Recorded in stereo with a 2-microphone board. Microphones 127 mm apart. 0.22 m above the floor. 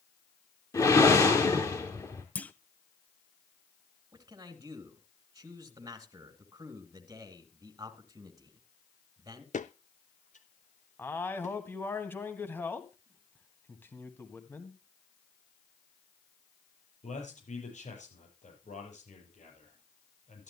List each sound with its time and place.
0.7 s a whoosh: 25° left (ahead or behind), 2 m
2.4 s a clunk: 10° left (ahead or behind), 0.6 m
4.1 s a man speaking: 25° right (ahead or behind), 2.5 m
9.5 s footsteps: 75° left (ahead or behind), 0.6 m
11.0 s a man speaking: 15° left (ahead or behind), 1.8 m
17.0 s a man speaking: 70° left (ahead or behind), 7 m